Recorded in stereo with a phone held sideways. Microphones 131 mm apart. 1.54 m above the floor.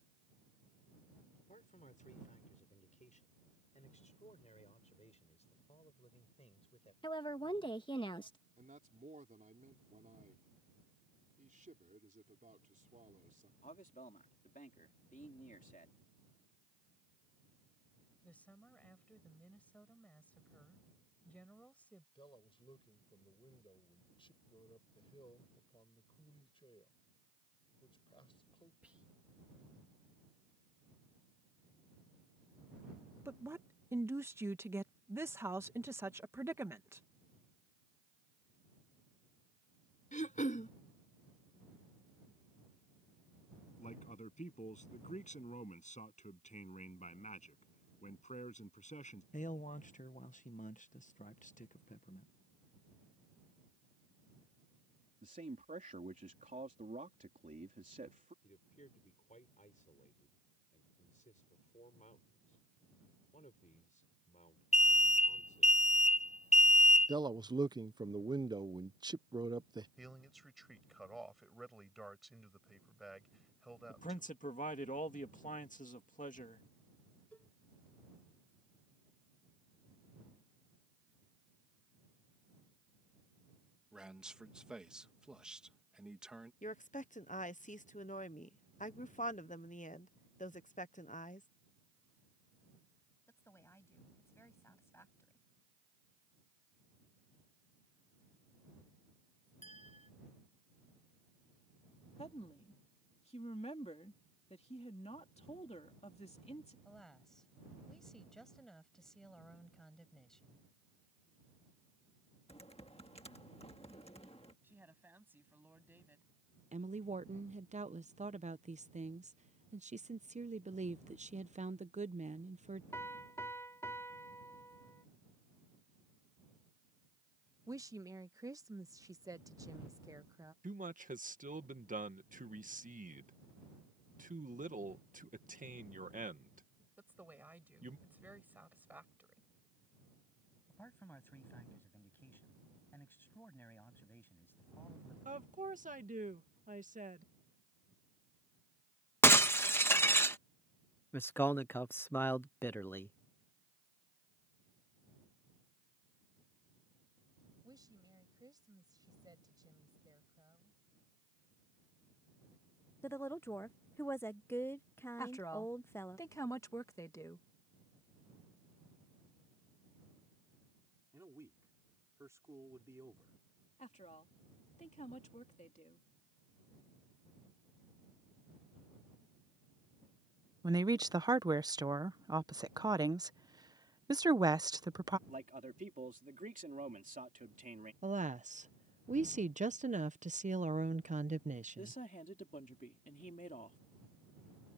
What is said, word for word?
Apart from our three factors of indication, an extraordinary observation is the fall of living things with every... However, one day he announced, "And that's more than I meant when I..." He shivered as if about to swallow something. August Belmont, the banker, being near, said, "The summer after the Minnesota Massacre, General Sib..." Della was looking from the window when Chip rode up the hill upon the Cooney Trail, which passed close. But what induced you to get this house into such a predicament? Like other peoples, the Greeks and Romans sought to obtain rain by magic, when prayers and processions... Hale watched her while she munched a striped stick of peppermint. The same pressure which has caused the rock to cleave has set free... It appeared to be quite isolated and to consist of four mountains. One of these, Mount Omahansa. Della was looking from the window when Chip rode up the... Feeling its retreat cut off, it readily darts into the paper bag, held out... The prince had provided all the appliances of pleasure. Ransford's face flushed, and he turned... Your expectant eyes ceased to annoy me. I grew fond of them in the end, those expectant eyes. That's the way I do. It's very satisfactory. Suddenly, he remembered that he had not told her of this incident. Alas, we see just enough to seal our own condemnation. She had a fancy for Lord David. Emily Wharton had doubtless thought about these things, and she sincerely believed that she had found the good man in Ferd... Wish you Merry Christmas, she said to Jimmy Scarecrow. Too much has still been done to recede. Too little to attain your end. That's the way I do. You... It's very satisfactory. Apart from our three factors of indication, an extraordinary observation is the fall of the... Of course I do, I said. Raskolnikov smiled bitterly. Wish you Merry Christmas, she said to Jimmy Scarecrow. To the little dwarf, who was a good, kind, After all, old fellow. Think how much work they do. In a week, her school would be over. After all, think how much work they do. When they reached the hardware store, opposite Codding's, Mister West, the proprietor... Like other peoples, the Greeks and Romans sought to obtain rain... Alas, we see just enough to seal our own condemnation. This I handed to Bunderby, and he made off.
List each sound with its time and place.
1.4 s a man speaking: 75° left (ahead or behind); by 6.9 s 50° left (ahead or behind)
7.0 s a woman speaking: 40° left (ahead or behind)
8.6 s a man speaking: 85° right
13.6 s a man speaking: 85° left
18.2 s a woman speaking: 10° left (ahead or behind)
22.1 s a man speaking: 40° left (ahead or behind)
28.8 s whispering: 10° right (ahead or behind)
33.2 s a woman speaking: 20° right (ahead or behind)
40.1 s throat clearing: 70° left (ahead or behind)
43.8 s a man speaking: 65° left (ahead or behind)
49.3 s a man speaking: 75° left (ahead or behind)
55.2 s a man speaking: 80° right
58.4 s a man speaking: 75° left (ahead or behind)
64.7 s an alarm: 55° left (ahead or behind)
67.1 s a man speaking: 30° right (ahead or behind)
70.0 s a man speaking: centre (ahead or behind)
73.9 s a man speaking: 80° left
77.3 s a cowbell: 10° left (ahead or behind)
83.9 s a man speaking: 5° right (ahead or behind)
86.6 s a woman speaking: 75° left (ahead or behind)
93.3 s a woman speaking: 20° left (ahead or behind)
99.6 s a clink: 60° left (ahead or behind)
102.2 s a woman speaking: 55° left (ahead or behind)
106.8 s a woman speaking: 5° left (ahead or behind)
112.5 s typing on a keyboard: 50° left (ahead or behind)
114.6 s a woman speaking: 15° right (ahead or behind)
116.7 s a woman speaking: 60° right (ahead or behind)
122.9 s a piano: 20° left (ahead or behind)
127.7 s a woman speaking: 25° right (ahead or behind)
130.6 s a man speaking: 90° right
137.0 s a woman speaking: 15° right (ahead or behind)
140.7 s a man speaking: 15° left (ahead or behind)
145.2 s a woman speaking: 80° right
149.2 s breaking glass: 20° left (ahead or behind)
151.1 s a man speaking: 15° left (ahead or behind)
157.6 s a woman speaking: 30° right (ahead or behind)
163.0 s a woman speaking: 20° left (ahead or behind)
165.2 s a woman speaking: 25° left (ahead or behind)
171.1 s a man speaking: 20° right (ahead or behind)
173.8 s a woman speaking: 65° left (ahead or behind)
180.6 s a woman speaking: 30° right (ahead or behind)
185.3 s a man speaking: 85° right
188.0 s a woman speaking: 70° right (ahead or behind)
191.8 s a woman speaking: 80° left